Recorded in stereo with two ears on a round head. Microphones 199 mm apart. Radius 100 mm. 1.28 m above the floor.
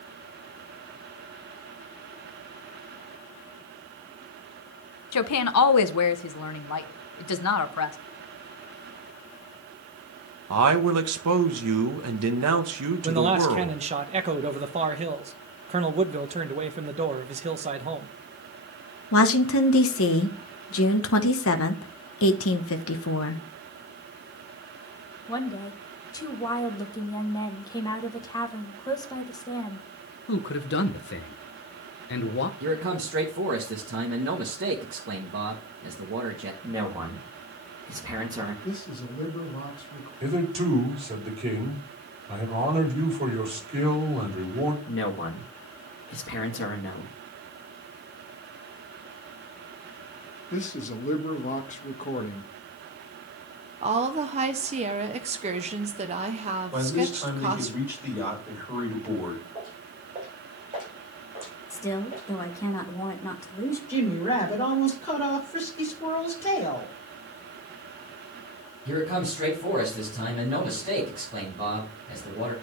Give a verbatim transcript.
Chopin always wears his learning lightly. It does not oppress. I will expose you and denounce you to the world. When the last cannon shot echoed over the far hills, Colonel Woodville turned away from the door of his hillside home. Washington, D C, June twenty-seventh, eighteen fifty-four. One day, two wild-looking young men came out of a tavern close by the stand. Who could have done the thing? And what? You're come straight for us this time, and no mistake, exclaimed Bob, as the water jet. No one. His parents are... This is a LibriVox record. Hitherto, said the king, I have honored you for your skill and reward... No one. His parents are unknown. This is a LibriVox recording. All the High Sierra excursions that I have By sketched this time cost... they could reach the yacht and hurried aboard. Still, though I cannot warrant not to lose... Jimmy Rabbit almost cut off Frisky Squirrel's tail. Here it comes straight for us this time, and no mistake, exclaimed Bob, as the water...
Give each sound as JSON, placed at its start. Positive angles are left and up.
{"t": 5.1, "sound": "a woman speaking", "side_deg": 80, "distance_m": 0.8}
{"t": 10.5, "sound": "a man speaking", "side_deg": -80, "distance_m": 0.9}
{"t": 13.0, "sound": "a man speaking", "side_deg": -30, "distance_m": 0.8}
{"t": 19.1, "sound": "a woman speaking", "side_deg": 65, "distance_m": 1.0}
{"t": 25.3, "sound": "a woman speaking", "side_deg": 20, "distance_m": 1.0}
{"t": 30.3, "sound": "a man speaking", "side_deg": 50, "distance_m": 0.8}
{"t": 32.6, "sound": "a man speaking", "side_deg": -55, "distance_m": 1.2}
{"t": 36.6, "sound": "a man speaking", "side_deg": -20, "distance_m": 2.5}
{"t": 38.6, "sound": "a man speaking", "side_deg": 20, "distance_m": 4.5}
{"t": 40.2, "sound": "a man speaking", "side_deg": -25, "distance_m": 3.5}
{"t": 44.9, "sound": "a man speaking", "side_deg": 60, "distance_m": 1.5}
{"t": 50.5, "sound": "a man speaking", "side_deg": 35, "distance_m": 1.0}
{"t": 53.8, "sound": "a woman speaking", "side_deg": -30, "distance_m": 0.7}
{"t": 56.7, "sound": "a man speaking", "side_deg": -10, "distance_m": 5.0}
{"t": 59.5, "sound": "footsteps", "side_deg": -20, "distance_m": 5.0}
{"t": 61.7, "sound": "a woman speaking", "side_deg": 15, "distance_m": 1.4}
{"t": 63.9, "sound": "a woman speaking", "side_deg": 10, "distance_m": 4.0}
{"t": 68.8, "sound": "a man speaking", "side_deg": -25, "distance_m": 5.5}